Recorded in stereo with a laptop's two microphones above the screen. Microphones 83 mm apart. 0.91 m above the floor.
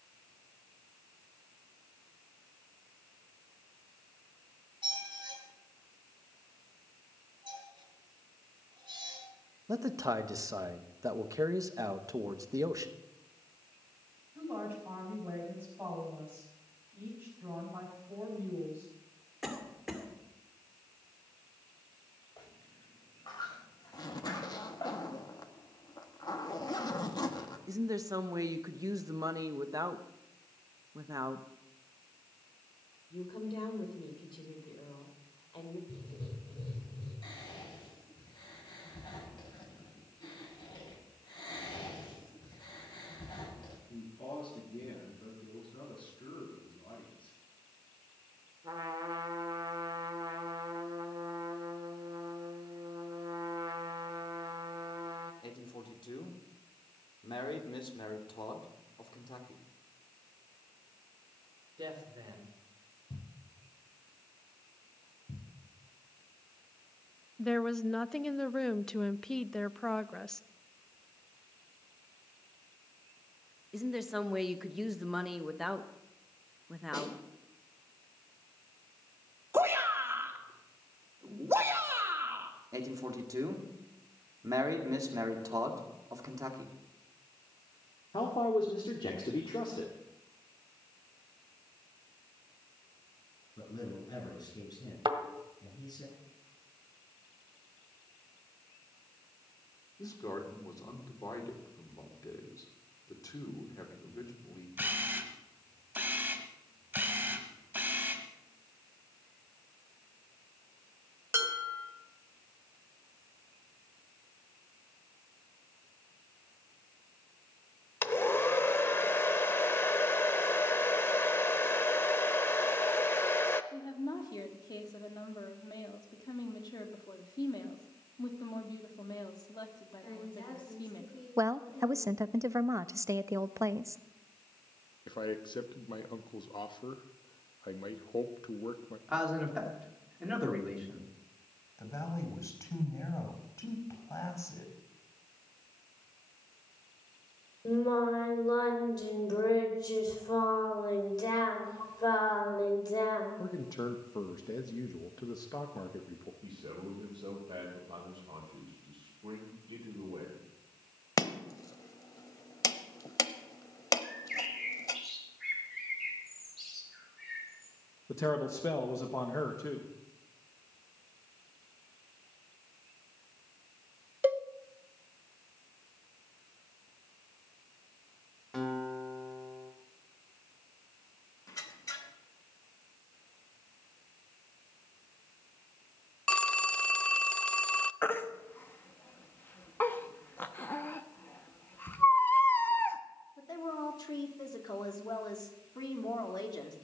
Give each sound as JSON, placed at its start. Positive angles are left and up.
{"t": 4.8, "sound": "a squeak", "side_deg": -70, "distance_m": 3.5}
{"t": 9.7, "sound": "a man speaking", "side_deg": -40, "distance_m": 1.0}
{"t": 14.3, "sound": "a woman speaking", "side_deg": -20, "distance_m": 5.5}
{"t": 19.4, "sound": "a cough", "side_deg": -5, "distance_m": 2.5}
{"t": 22.4, "sound": "a dropped coin", "side_deg": 55, "distance_m": 7.5}
{"t": 23.9, "sound": "a zipper", "side_deg": 55, "distance_m": 1.5}
{"t": 27.7, "sound": "a woman speaking", "side_deg": -45, "distance_m": 0.9}
{"t": 33.1, "sound": "a woman speaking", "side_deg": 80, "distance_m": 3.5}
{"t": 35.9, "sound": "writing", "side_deg": 85, "distance_m": 9.0}
{"t": 37.2, "sound": "whispering", "side_deg": 70, "distance_m": 7.0}
{"t": 43.9, "sound": "a man speaking", "side_deg": 90, "distance_m": 8.5}
{"t": 48.6, "sound": "a trumpet", "side_deg": -55, "distance_m": 1.4}
{"t": 55.4, "sound": "a man speaking", "side_deg": 75, "distance_m": 2.5}
{"t": 61.8, "sound": "a woman speaking", "side_deg": -65, "distance_m": 2.5}
{"t": 63.1, "sound": "a thud", "side_deg": 80, "distance_m": 6.0}
{"t": 67.4, "sound": "a woman speaking", "side_deg": 5, "distance_m": 0.5}
{"t": 73.7, "sound": "a woman speaking", "side_deg": -5, "distance_m": 1.1}
{"t": 76.9, "sound": "a snare drum", "side_deg": 55, "distance_m": 4.0}
{"t": 79.5, "sound": "a shout", "side_deg": -30, "distance_m": 2.0}
{"t": 82.7, "sound": "a man speaking", "side_deg": -45, "distance_m": 1.8}
{"t": 88.1, "sound": "a man speaking", "side_deg": 75, "distance_m": 1.8}
{"t": 93.6, "sound": "a man speaking", "side_deg": 55, "distance_m": 9.5}
{"t": 95.0, "sound": "a thud", "side_deg": -75, "distance_m": 1.7}
{"t": 100.0, "sound": "a man speaking", "side_deg": 45, "distance_m": 3.0}
{"t": 104.8, "sound": "a camera shutter", "side_deg": -25, "distance_m": 1.2}
{"t": 111.3, "sound": "dishes clattering", "side_deg": -30, "distance_m": 3.0}
{"t": 118.0, "sound": "a hair dryer", "side_deg": 25, "distance_m": 0.7}
{"t": 123.7, "sound": "a woman speaking", "side_deg": 50, "distance_m": 1.5}
{"t": 130.0, "sound": "a woman speaking", "side_deg": 80, "distance_m": 7.0}
{"t": 131.4, "sound": "a woman speaking", "side_deg": -35, "distance_m": 0.6}
{"t": 135.1, "sound": "a man speaking", "side_deg": 65, "distance_m": 0.9}
{"t": 139.1, "sound": "a man speaking", "side_deg": -10, "distance_m": 2.0}
{"t": 141.8, "sound": "a man speaking", "side_deg": 40, "distance_m": 4.5}
{"t": 147.7, "sound": "singing", "side_deg": 55, "distance_m": 2.5}
{"t": 153.4, "sound": "a man speaking", "side_deg": 50, "distance_m": 1.0}
{"t": 156.4, "sound": "a man speaking", "side_deg": -85, "distance_m": 3.5}
{"t": 161.2, "sound": "chopping", "side_deg": 45, "distance_m": 0.9}
{"t": 164.0, "sound": "a bird", "side_deg": 0, "distance_m": 4.0}
{"t": 168.1, "sound": "a man speaking", "side_deg": 40, "distance_m": 1.3}
{"t": 174.2, "sound": "a cowbell", "side_deg": -20, "distance_m": 0.7}
{"t": 178.5, "sound": "a guitar", "side_deg": 5, "distance_m": 1.7}
{"t": 181.5, "sound": "a squeak", "side_deg": 45, "distance_m": 0.9}
{"t": 186.3, "sound": "a phone ringing", "side_deg": 10, "distance_m": 0.5}
{"t": 188.0, "sound": "a baby crying", "side_deg": 25, "distance_m": 0.6}
{"t": 193.4, "sound": "a woman speaking", "side_deg": 55, "distance_m": 2.5}